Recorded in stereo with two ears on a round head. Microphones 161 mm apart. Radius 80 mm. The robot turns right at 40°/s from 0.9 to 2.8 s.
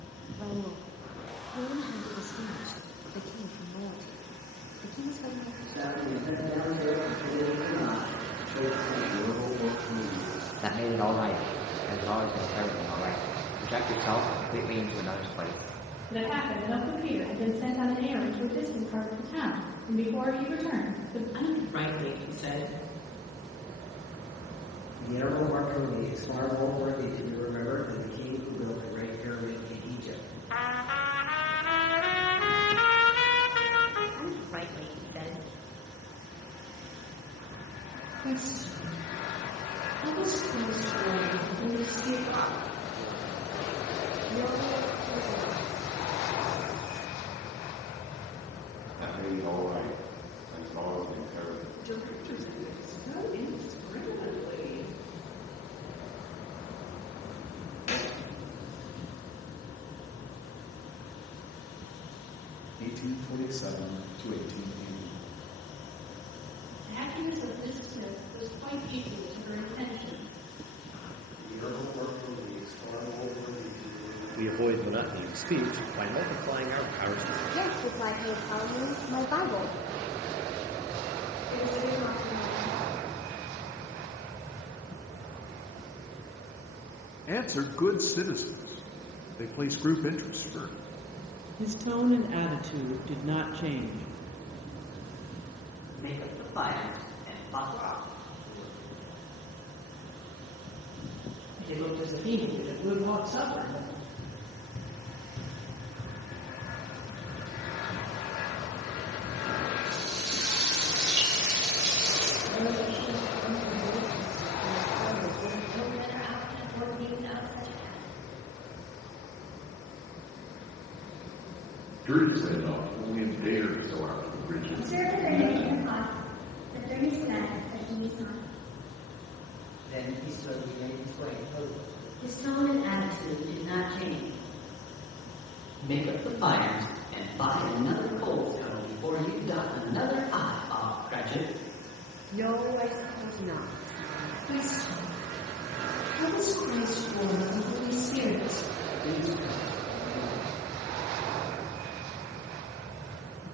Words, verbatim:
Raoul, Colin had it besieged, the king from royalty. The king is heading up... That made it alright, as large as everything alright. Protect yourself, completely into another place. It had happened that Uncle Peter had been sent on an errand to a distant part of the town, and before he returned, the... I did rightly, he said. The animal marker is far more worthy to be remembered than the king who built the Great Pyramid in Egypt. And rightly, he said. Yes. I was supposed to go and escape up. That made it all right. As long as they carried it. Directors did it so indiscriminately. eighteen forty-seven to eighteen eighty. The happiness of Miss Smith was quite equal to her intention. The herbal worker leaves far more worthy to We avoid monotony of speech by multiplying our powers. Yes, replied Hayes solemnly, my Bible. It is very often Ants are good citizens. They place group interests first. His tone and attitude did not change. Make up the fire and buckle up. He looked as if he needed a good hot supper. True, said no. Only a day or so after the bridge. Observe the remnant in the pot. The furnace said that he is not. Then he slowly made his way over. His tone and attitude did not change. Make up the fires and buy another coal stove before you've done another eye off, Cratchit. No, I suppose not. Yes, sir. How was Christ born of the Holy Spirit?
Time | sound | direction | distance
0.4 | a woman speaking | 10° right | 0.9 m
5.6 | a man speaking | 85° right | 4 m
9.0 | a man speaking | 55° right (ahead or behind) | 1.4 m
10.6 | a man speaking | 5° left (ahead or behind) | 0.7 m
16.1 | a woman speaking | centre (ahead or behind) | 1.6 m
21.3 | a woman speaking | 75° left (ahead or behind) | 2.5 m
25.0 | a man speaking | 60° left (ahead or behind) | 1.6 m
30.5 | a trumpet | 75° left (ahead or behind) | 0.7 m
34.2 | a woman speaking | 10° right (ahead or behind) | 1.1 m
38.2 | a woman speaking | 50° right (ahead or behind) | 3 m
42.3 | a man speaking | 65° right (ahead or behind) | 0.6 m
44.3 | a woman speaking | 70° right (ahead or behind) | 1.7 m
49.0 | a man speaking | 50° right (ahead or behind) | 1.6 m
51.8 | a woman speaking | 45° left (ahead or behind) | 2 m
57.9 | a snare drum | 40° left (ahead or behind) | 1.0 m
62.8 | a man speaking | 70° left (ahead or behind) | 1.5 m
66.8 | a woman speaking | 80° right | 4 m
71.4 | a man speaking | 45° left (ahead or behind) | 4.5 m
74.4 | a man speaking | 50° right (ahead or behind) | 0.7 m
77.5 | a woman speaking | 20° left (ahead or behind) | 0.6 m
81.5 | a woman speaking | 85° left | 4.5 m
87.3 | a man speaking | 15° left (ahead or behind) | 0.7 m
91.6 | a woman speaking | 40° right (ahead or behind) | 0.5 m
95.9 | a man speaking | 20° left (ahead or behind) | 3 m
97.7 | a man speaking | 45° left (ahead or behind) | 1.3 m
101.6 | a woman speaking | 75° right (ahead or behind) | 1.6 m
103.9 | running footsteps | 40° left (ahead or behind) | 3 m
109.8 | frying | 70° right (ahead or behind) | 2.5 m
112.5 | a woman speaking | 85° right | 3 m
115.7 | a woman speaking | 85° right | 2.5 m
122.0 | a man speaking | 10° right (ahead or behind) | 2 m
124.7 | a woman speaking | 65° right (ahead or behind) | 4 m
129.8 | a man speaking | 85° left | 4 m
132.2 | a woman speaking | 60° left (ahead or behind) | 4.5 m
135.8 | a man speaking | 30° left (ahead or behind) | 3 m
142.3 | a woman speaking | 50° right (ahead or behind) | 1.0 m
144.5 | a woman speaking | 80° left | 3.5 m
148.9 | a man speaking | 70° left (ahead or behind) | 3 m